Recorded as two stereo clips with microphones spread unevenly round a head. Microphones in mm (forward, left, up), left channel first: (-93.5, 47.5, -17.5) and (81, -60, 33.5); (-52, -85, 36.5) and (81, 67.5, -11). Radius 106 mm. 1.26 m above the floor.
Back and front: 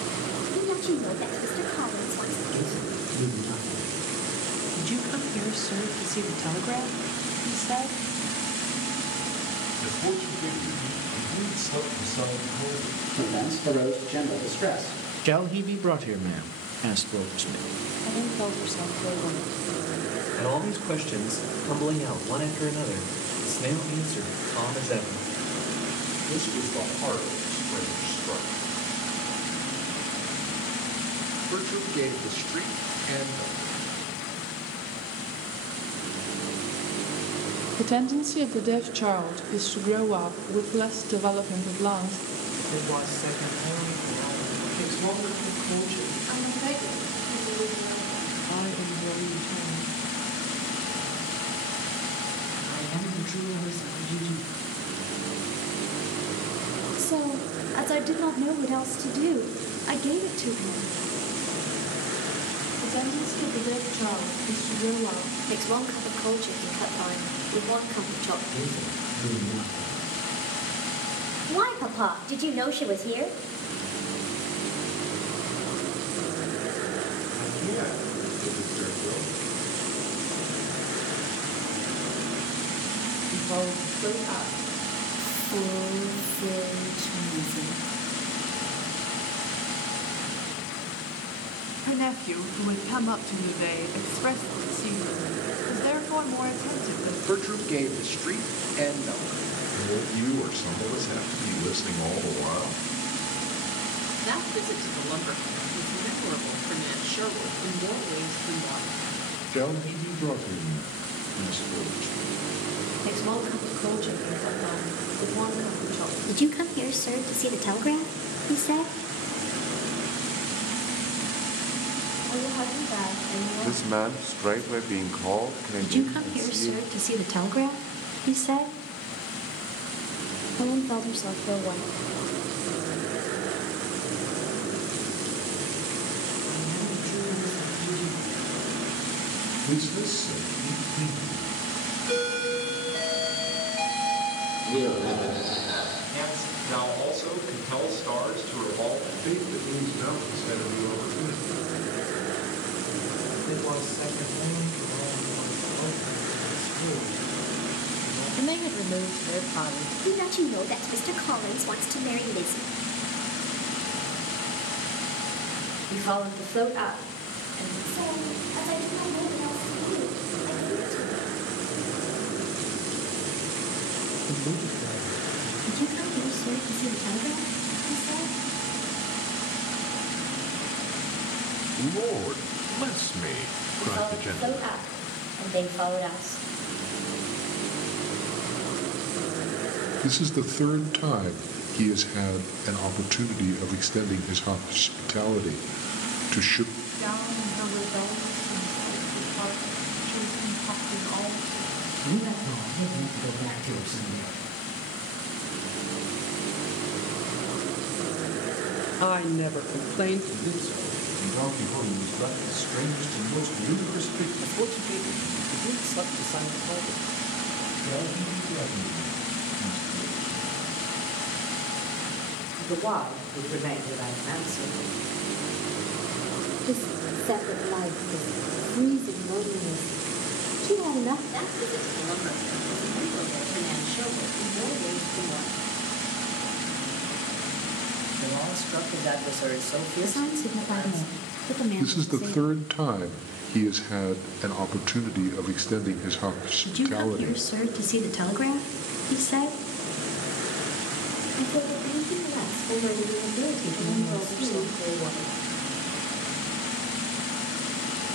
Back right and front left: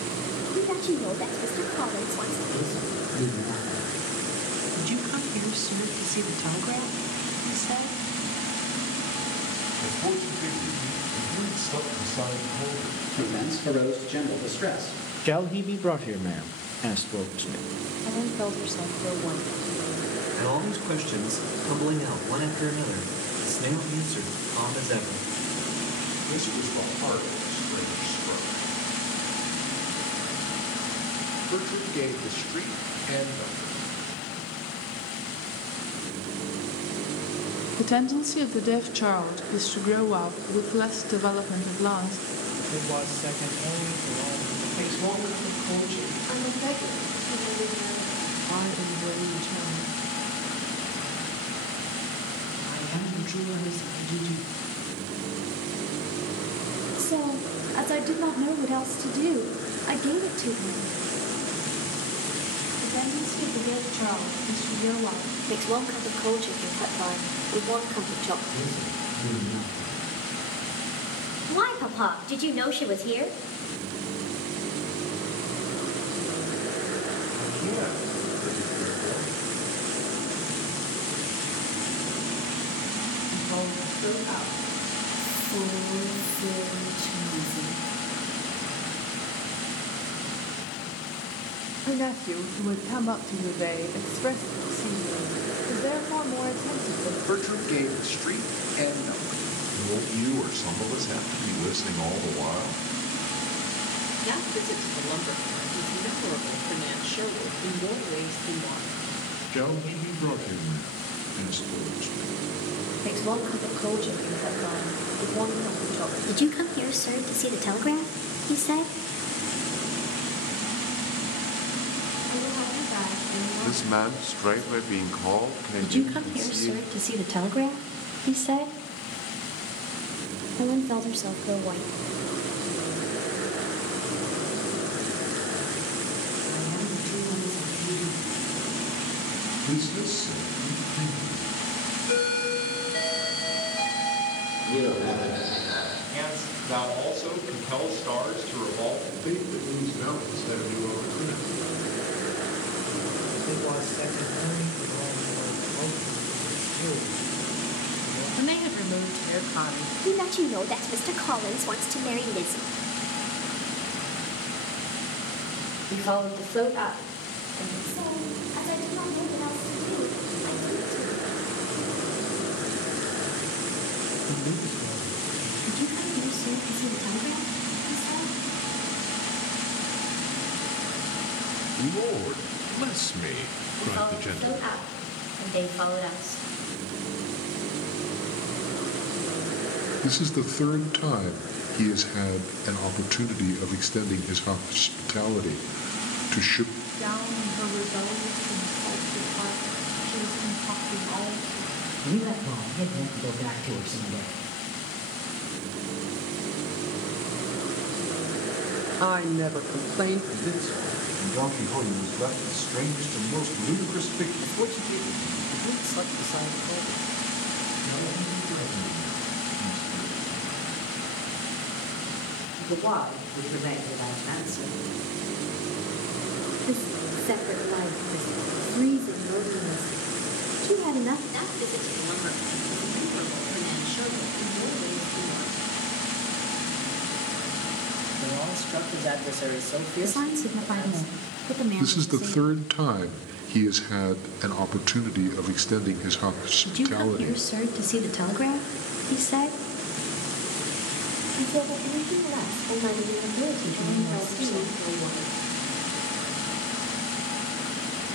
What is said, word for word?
Did not you know that Mister Collins wants to meet you? Did not. Did you come here sooner to see the telegram? He said. Before you get here, you would stop beside home. From thence arose general distress. Shall he be brought here, ma'am? Asked Wilkesman. Helen felt herself grow warm. And all these questions, tumbling out one after another, the snail answered, calm as ever. This was the heart of the strange struggle. Bertram gave the street and number. The tendency of the deaf child is to grow up with less development of lungs. It was second only to all. It takes longer to approach it. I'm afraid I am very tired. I am the true Gigi. So, as I did not know what else to do, I gave it to him. The tendency of the deaf child is to grow up. Makes one cup of cold chicken cut fine with one cup of chopped cheese. Why, Papa? Did you know she was here? I can't. He followed straight up. Full, full, cheesy. Her nephew, who had come up to Nivea, expressed the senior, was therefore more attentive than Bertram gave the street and number. Won't you or some of us have to be listening all the while? That visit to the lumber camp was memorable for Nan Sherwood in more ways than one. Shall he be brought in, Miss Wilkesman? Makes one cup of cold chicken cut fine with one cup of chocolate. Did you come here, sir, to see the telegraph? He said. This man, straight by being called, can Did you come here, sir, to see the telegraph? He said. Helen felt herself grow white. Is this something? Hence, thou also compel stars to revolve. Faith that moves mountains instead of new opportunity. When they had removed their pond, did not you know that Mister Collins wants to marry Lizzie? We followed the float up, and so, as I did not know what else to do, I gave it to him. Did you come here, sir, to see the telegram? He said. Lord, bless me, cried the gentleman. So up, and they followed us. This is the third time he has had an opportunity of extending his hospitality to ship. Down in her rebellious and selfish heart, she was concocting all she. We left home, he meant to go back to her someday. I never complained of this. And Don Quixote was left the strangest and most ludicrous picture. What you gave him, the brute slept beside the carpet. Shall he be threatened? The wild would prevent without answer. This separate life, this freezing loneliness. She had enough. That visit to the lumber was memorable for Nan Sherwood in more ways than one. The all struck his adversary so fiercely. The sign signified more. But the man this is the third time he has had an opportunity of extending his hospitality. Did you come here, sir, to see the telegram? He said. I feel that anything less will neither be ability to remain more esteemed or work.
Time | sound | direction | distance
0.6 | a woman speaking | 145° left | 0.7 m
2.5 | a man speaking | 55° right | 1.0 m
4.8 | a woman speaking | 55° left | 0.8 m
9.8 | a man speaking | 20° right | 2 m
13.2 | a man speaking | 90° right | 2.5 m
15.2 | a man speaking | 50° right | 0.6 m
18.1 | a woman speaking | 130° left | 0.5 m
20.4 | a man speaking | 75° left | 1.1 m
26.3 | a man speaking | 130° right | 2 m
31.5 | a man speaking | 80° right | 1.1 m
37.8 | a woman speaking | 100° right | 0.5 m
42.6 | a man speaking | 10° right | 0.9 m
44.8 | a woman speaking | 45° right | 4.5 m
46.3 | a woman speaking | 60° right | 2 m
48.5 | a woman speaking | 95° left | 0.5 m
52.7 | a woman speaking | straight behind | 1.6 m
57.0 | a woman speaking | 15° left | 0.9 m
62.8 | a woman speaking | 150° right | 2 m
65.5 | a woman speaking | 10° right | 1.2 m
68.5 | a man speaking | 135° right | 3.5 m
71.5 | a woman speaking | 110° right | 1.2 m
77.4 | a man speaking | 25° right | 2.5 m
83.3 | a woman speaking | 115° right | 1.4 m
85.2 | a woman speaking | 125° right | 3 m
91.9 | a woman speaking | 155° left | 0.6 m
97.3 | a man speaking | 120° right | 1.0 m
99.7 | a man speaking | 120° left | 1.3 m
104.2 | a woman speaking | 70° right | 1.5 m
109.5 | a man speaking | 140° right | 1.0 m
113.0 | a woman speaking | 40° right | 2.0 m
116.3 | a woman speaking | straight behind | 0.8 m
122.3 | a woman speaking | 140° right | 2.5 m
123.6 | a man speaking | 115° right | 0.6 m
125.8 | a woman speaking | 15° right | 1.1 m
130.6 | a woman speaking | 90° left | 0.5 m
136.5 | a woman speaking | 60° right | 4 m
139.7 | a man speaking | 85° right | 3.5 m
142.1 | a doorbell | 120° right | 3.5 m
146.1 | a man speaking | 30° right | 4 m
149.1 | a man speaking | 60° right | 4 m
153.3 | a man speaking | 175° left | 1.4 m
158.4 | a woman speaking | 155° right | 0.5 m
160.1 | a woman speaking | 130° left | 0.7 m
165.9 | a woman speaking | 55° right | 2 m
167.8 | a woman speaking | 80° right | 2.5 m
174.3 | a man speaking | 120° right | 0.9 m
175.7 | a woman speaking | 165° right | 2 m
181.8 | a man speaking | 165° right | 0.6 m
183.8 | a woman speaking | 110° right | 2 m
190.0 | a man speaking | 85° right | 0.6 m
197.0 | a woman speaking | 20° right | 1.6 m
202.0 | a man speaking | 25° right | 1.8 m
209.0 | a woman speaking | 110° left | 0.5 m
210.3 | a man speaking | 30° right | 2 m
214.4 | a man speaking | 95° right | 0.7 m
217.8 | a man speaking | 150° right | 4 m
222.6 | a man speaking | 120° right | 2.5 m
226.7 | a woman speaking | 45° left | 0.9 m
231.3 | a woman speaking | 115° right | 3.5 m
238.2 | a man speaking | 10° right | 1.1 m
240.0 | a woman speaking | 95° left | 0.6 m
241.8 | a man speaking | 55° left | 0.5 m
246.7 | a woman speaking | 175° left | 0.8 m
251.4 | a woman speaking | 95° left | 1.2 m
253.8 | a woman speaking | 135° right | 2 m